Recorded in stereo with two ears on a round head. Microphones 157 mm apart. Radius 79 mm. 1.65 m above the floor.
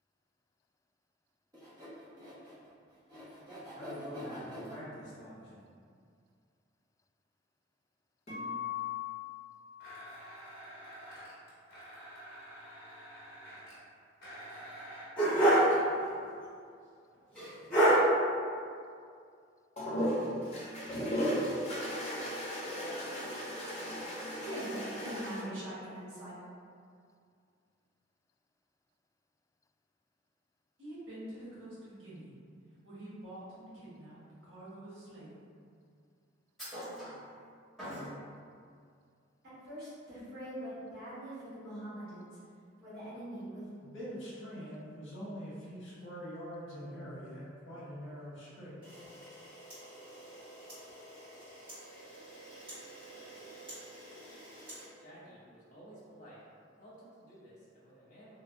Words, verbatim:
He had been to the coast of Guinea, where he bought and kidnapped a cargo of slaves. At first, the fray went badly for the Mohammedans, for the enemy with The bit of strand was only a few square yards in area and quite a narrow strait. Jackie, who was always polite, helped him to do this, and when the man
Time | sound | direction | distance
1.5 | sawing | 20° right (ahead or behind) | 0.9 m
3.8 | a man speaking | 45° left (ahead or behind) | 0.7 m
8.3 | a guitar | 35° left (ahead or behind) | 1.6 m
9.8 | a blender | 55° left (ahead or behind) | 0.8 m
15.2 | a dog barking | 5° left (ahead or behind) | 1.4 m
19.8 | a toilet flushing | 35° left (ahead or behind) | 0.6 m
24.4 | a woman speaking | 75° right (ahead or behind) | 0.9 m
30.8 | a woman speaking | 75° right (ahead or behind) | 1.2 m
36.6 | a thud | centre (ahead or behind) | 1.4 m
39.4 | a woman speaking | 55° right (ahead or behind) | 1.6 m
43.8 | a man speaking | 70° left (ahead or behind) | 0.9 m
48.8 | a camera shutter | 25° right (ahead or behind) | 1.7 m
55.0 | a man speaking | 40° left (ahead or behind) | 0.6 m